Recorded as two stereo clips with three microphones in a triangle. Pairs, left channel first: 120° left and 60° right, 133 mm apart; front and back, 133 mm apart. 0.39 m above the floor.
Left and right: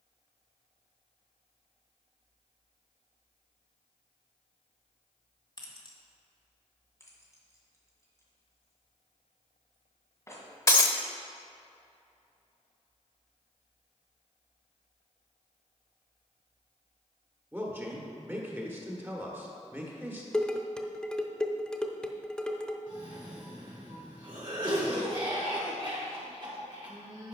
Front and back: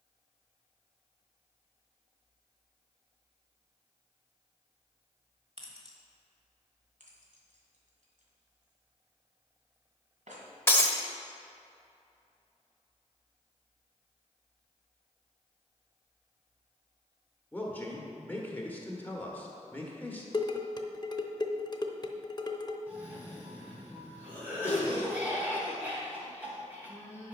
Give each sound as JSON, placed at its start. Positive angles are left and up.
{"t": 5.6, "sound": "keys jangling", "azimuth_deg": 160, "distance_m": 1.3}
{"t": 7.0, "sound": "keys jangling", "azimuth_deg": -175, "distance_m": 2.0}
{"t": 10.7, "sound": "breaking glass", "azimuth_deg": 65, "distance_m": 0.8}
{"t": 17.5, "sound": "a man speaking", "azimuth_deg": -40, "distance_m": 1.3}
{"t": 20.3, "sound": "dishes clattering", "azimuth_deg": 40, "distance_m": 0.6}
{"t": 22.9, "sound": "a cough", "azimuth_deg": -105, "distance_m": 2.5}